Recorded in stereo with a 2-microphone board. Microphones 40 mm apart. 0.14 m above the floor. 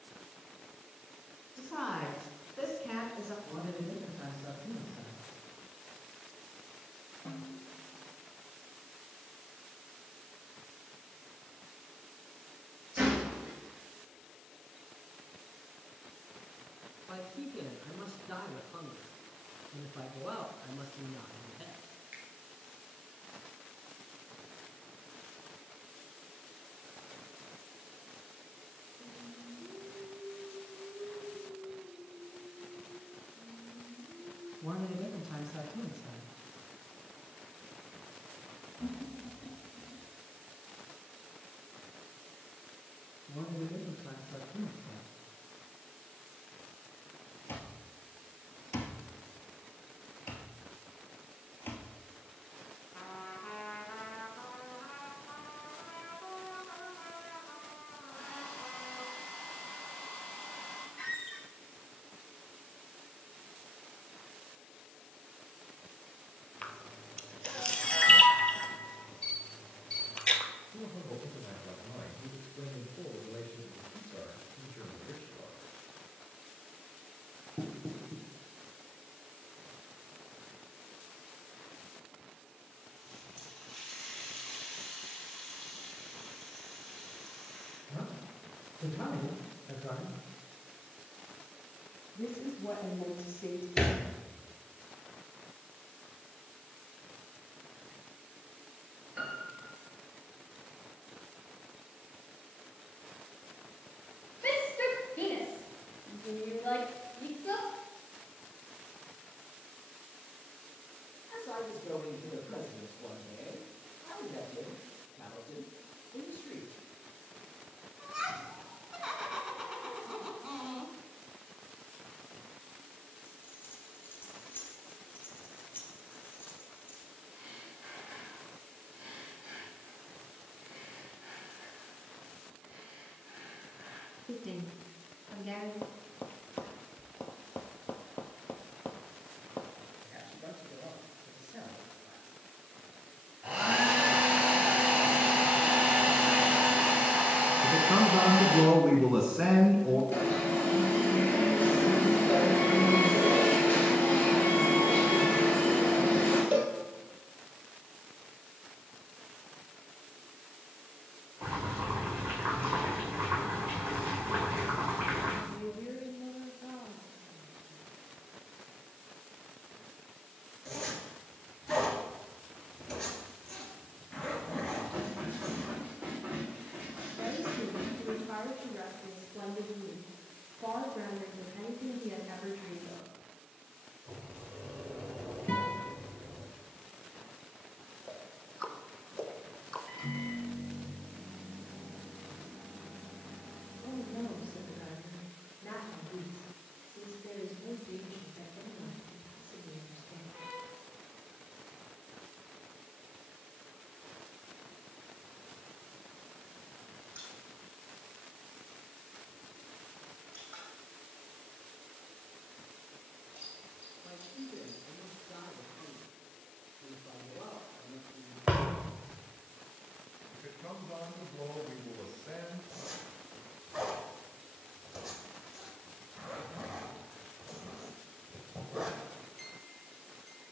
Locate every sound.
1.6 s a woman speaking: 10° left (ahead or behind), 1.7 m; by 3.4 s 5° right (ahead or behind), 2 m
3.5 s a man speaking: 35° right (ahead or behind), 2.5 m
7.2 s a snare drum: 65° left (ahead or behind), 1.9 m
13.0 s a gunshot: 40° right (ahead or behind), 4.5 m
17.1 s a man speaking: 5° right (ahead or behind), 1.2 m
22.1 s a finger snap: 60° right (ahead or behind), 1.5 m
29.0 s singing: 40° right (ahead or behind), 1.9 m
34.6 s a man speaking: 15° right (ahead or behind), 1.2 m
38.8 s laughter: 15° left (ahead or behind), 2.5 m
43.3 s a man speaking: 30° left (ahead or behind), 1.3 m
47.5 s an alarm clock: 65° left (ahead or behind), 1.2 m
52.9 s a trumpet: 30° left (ahead or behind), 1.5 m
58.0 s a hair dryer: 40° left (ahead or behind), 4 m
61.0 s a squeak: 15° left (ahead or behind), 3 m
66.6 s a camera shutter: 25° left (ahead or behind), 0.8 m
70.7 s a man speaking: 35° left (ahead or behind), 2.5 m
77.6 s knocking: 20° right (ahead or behind), 0.9 m
83.0 s a running tap: 10° left (ahead or behind), 2.5 m
87.9 s a man speaking: centre (ahead or behind), 2.5 m
92.2 s a woman speaking: 65° left (ahead or behind), 3 m
93.8 s a thud: 15° left (ahead or behind), 1.2 m
99.2 s a piano: 35° right (ahead or behind), 1.8 m
104.4 s a shout: 40° left (ahead or behind), 3 m
111.3 s a man speaking: 45° left (ahead or behind), 3 m
118.0 s laughter: 20° right (ahead or behind), 1.5 m
123.2 s keys jangling: 60° left (ahead or behind), 2 m
127.3 s breathing: 45° right (ahead or behind), 4.5 m
134.3 s a woman speaking: 10° right (ahead or behind), 1.4 m
135.8 s tapping: 60° left (ahead or behind), 0.6 m
140.0 s a man speaking: 15° right (ahead or behind), 2 m
143.4 s a hair dryer: 30° right (ahead or behind), 2.5 m
147.6 s a man speaking: 20° right (ahead or behind), 1.2 m
150.1 s an alarm: 50° left (ahead or behind), 3 m
156.5 s a cowbell: 50° right (ahead or behind), 1.7 m
161.4 s boiling: 80° right, 2.5 m
165.5 s a woman speaking: 50° left (ahead or behind), 2.5 m
170.7 s a zipper: 15° left (ahead or behind), 2.5 m
174.7 s dishes clattering: 50° right (ahead or behind), 4.5 m
177.1 s a woman speaking: 45° right (ahead or behind), 2.5 m
184.1 s a sliding door: 65° right (ahead or behind), 2.5 m
185.5 s a guitar: 40° left (ahead or behind), 1.8 m
188.1 s ticking: 25° left (ahead or behind), 0.9 m
189.9 s a microwave: 15° left (ahead or behind), 2.5 m
193.8 s a woman speaking: 55° left (ahead or behind), 3 m
200.3 s a violin: 55° right (ahead or behind), 4 m
207.2 s a pop: 60° right (ahead or behind), 4.5 m
214.0 s a man speaking: 55° left (ahead or behind), 2.5 m
218.5 s a thud: 30° right (ahead or behind), 2.5 m
220.3 s a man speaking: 10° left (ahead or behind), 1.6 m
222.7 s a zipper: 20° right (ahead or behind), 2.0 m
229.4 s a clink: 5° right (ahead or behind), 1.8 m